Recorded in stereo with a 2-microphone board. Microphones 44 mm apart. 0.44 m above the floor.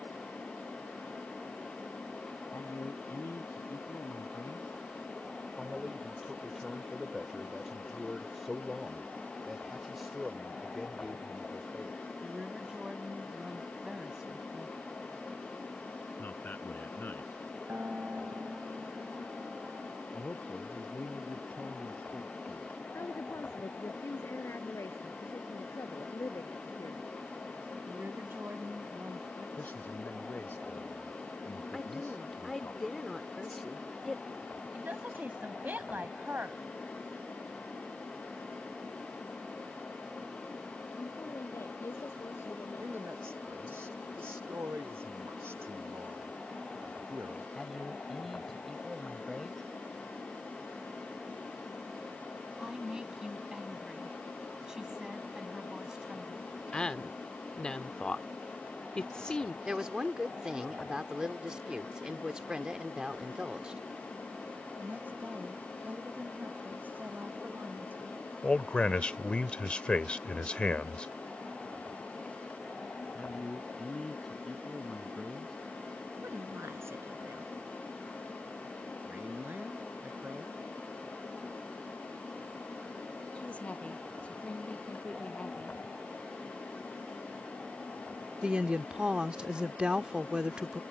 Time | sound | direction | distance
2.5 | a man speaking | 65° left (ahead or behind) | ?
5.6 | a man speaking | centre (ahead or behind) | ?
12.2 | a woman speaking | 15° right (ahead or behind) | ?
16.2 | a man speaking | 45° left (ahead or behind) | ?
17.7 | a piano | 65° right (ahead or behind) | ?
20.1 | a man speaking | 30° left (ahead or behind) | ?
22.9 | a woman speaking | 85° left | ?
27.9 | a woman speaking | 50° right (ahead or behind) | ?
29.6 | a man speaking | 45° left (ahead or behind) | ?
31.7 | a woman speaking | 5° left (ahead or behind) | ?
34.7 | a woman speaking | 45° right (ahead or behind) | ?
41.0 | a woman speaking | 75° left (ahead or behind) | ?
42.8 | a man speaking | 65° right (ahead or behind) | ?
47.5 | a man speaking | 5° left (ahead or behind) | ?
52.6 | a woman speaking | 15° right (ahead or behind) | ?
56.7 | a woman speaking | 20° left (ahead or behind) | ?
59.6 | a woman speaking | 15° right (ahead or behind) | ?
64.8 | a woman speaking | 45° right (ahead or behind) | ?
68.4 | a man speaking | 25° left (ahead or behind) | ?
73.2 | a man speaking | 5° left (ahead or behind) | ?
76.2 | a woman speaking | 80° right | ?
79.0 | a man speaking | 45° right (ahead or behind) | ?
83.3 | a woman speaking | 30° left (ahead or behind) | ?
88.4 | a woman speaking | 20° right (ahead or behind) | ?